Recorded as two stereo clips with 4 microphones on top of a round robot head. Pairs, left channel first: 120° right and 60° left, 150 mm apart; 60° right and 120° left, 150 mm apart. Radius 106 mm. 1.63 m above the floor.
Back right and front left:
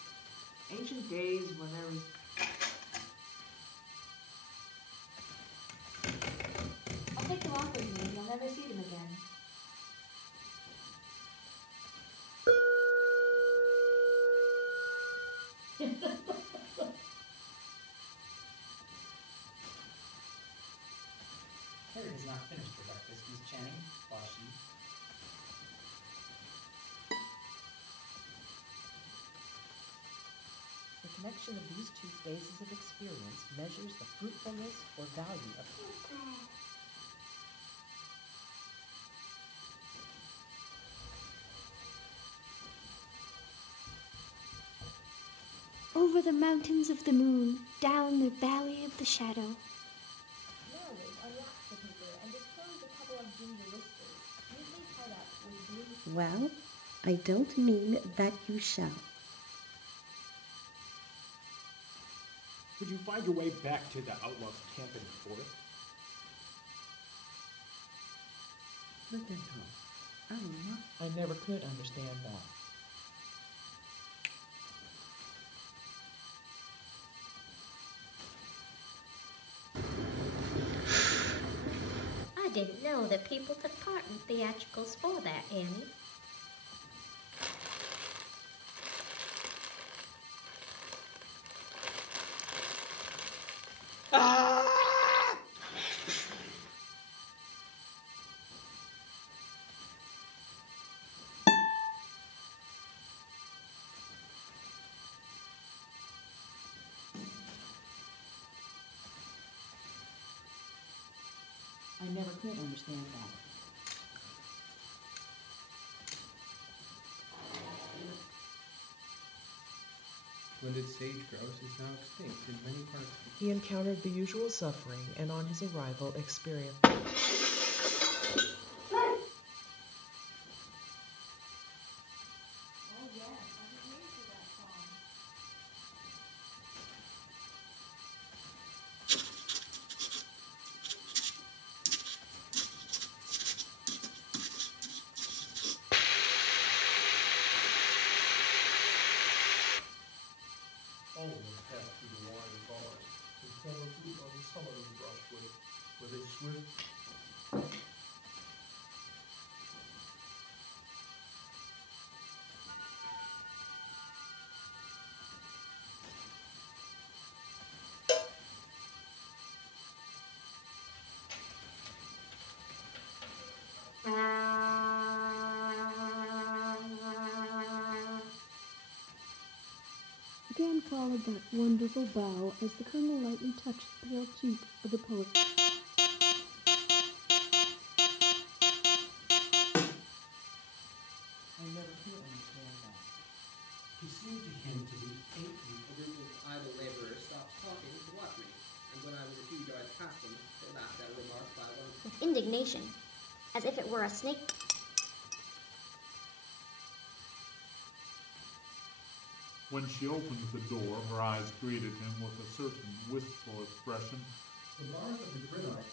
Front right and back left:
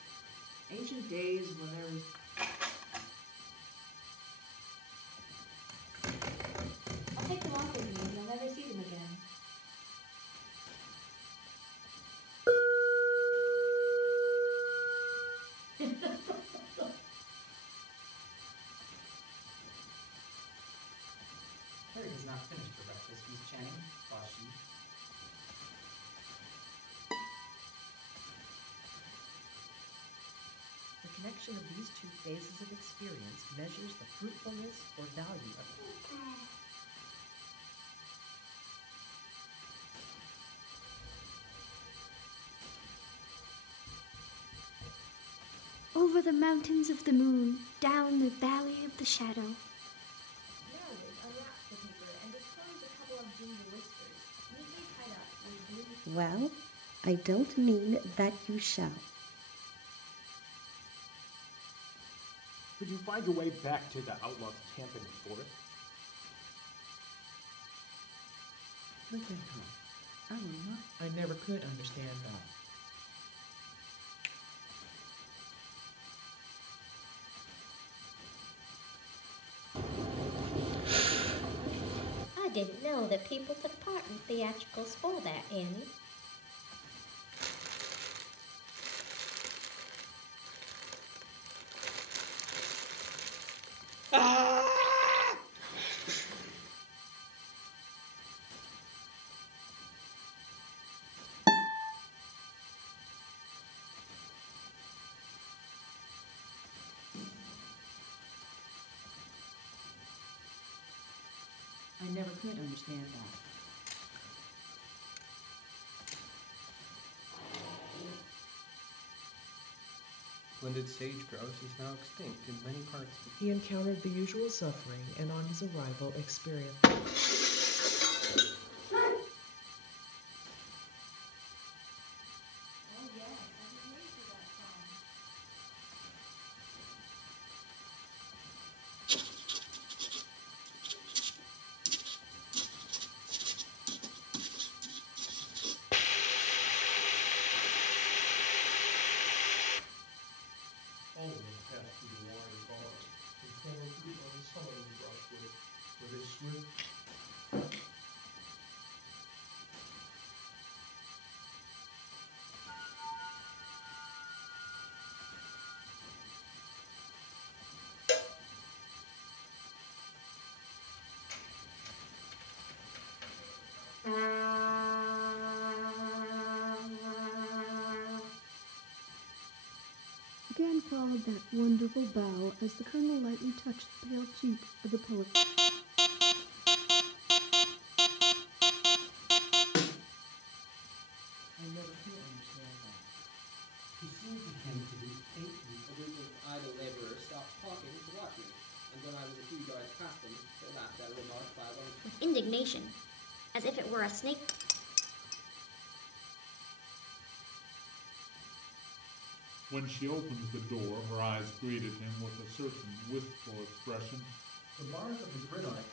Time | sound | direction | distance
0.7 | a woman speaking | 155° left | 4 m
2.1 | tearing paper | 155° right | 3.5 m
5.7 | a zipper | 170° right | 4 m
7.2 | a woman speaking | 170° left | 4.5 m
12.5 | an alarm | 45° left | 6 m
15.8 | a giggle | 120° left | 8 m
21.9 | a man speaking | 105° left | 10 m
27.1 | a guitar | 40° left | 1.1 m
31.0 | a man speaking | 120° left | 1.7 m
35.8 | a child speaking | 60° right | 4.5 m
40.8 | writing | 60° right | 8 m
46.0 | a woman speaking | 70° right | 0.8 m
50.7 | a woman speaking | 120° left | 1.9 m
56.1 | a woman speaking | 90° left | 0.7 m
62.8 | a man speaking | 5° left | 1.3 m
69.1 | a man speaking | 90° left | 1.2 m
71.0 | a woman speaking | 120° left | 1.5 m
74.2 | a finger snap | 95° right | 0.6 m
79.8 | breathing | 65° left | 0.8 m
82.4 | a woman speaking | 105° right | 2 m
87.3 | crumpling | 140° left | 1.1 m
94.1 | a scream | 175° left | 1.5 m
95.5 | a sneeze | 145° left | 5 m
101.5 | a guitar | 170° right | 2.0 m
107.1 | a snare drum | 20° right | 8.5 m
112.0 | a woman speaking | 115° left | 3 m
113.9 | a camera shutter | 90° right | 4.5 m
117.3 | a microwave | 5° right | 4.5 m
120.6 | a man speaking | 35° left | 2.5 m
123.4 | a woman speaking | 30° right | 1.3 m
126.8 | breaking glass | 45° right | 1.4 m
132.9 | a woman speaking | 105° left | 4 m
139.1 | writing | 60° left | 0.6 m
145.9 | a hiss | 100° right | 0.9 m
151.2 | a man speaking | 135° left | 7 m
156.8 | tapping | 20° right | 9 m
162.7 | a flute | 20° left | 2.5 m
168.1 | a cowbell | 60° right | 1.5 m
170.9 | a squeak | 70° right | 1.8 m
174.0 | a trumpet | 90° right | 3 m
180.5 | a woman speaking | 120° left | 0.5 m
185.3 | an alarm | 145° right | 3 m
189.8 | a snare drum | 45° right | 1.1 m
191.6 | a woman speaking | 125° left | 2.5 m
194.0 | a man speaking | 160° right | 4 m
195.9 | a man speaking | 75° left | 4.5 m
202.0 | a woman speaking | 50° right | 1.4 m
204.5 | dishes clattering | 30° right | 1.1 m
209.7 | a man speaking | 165° left | 3 m
214.8 | a man speaking | 40° left | 7.5 m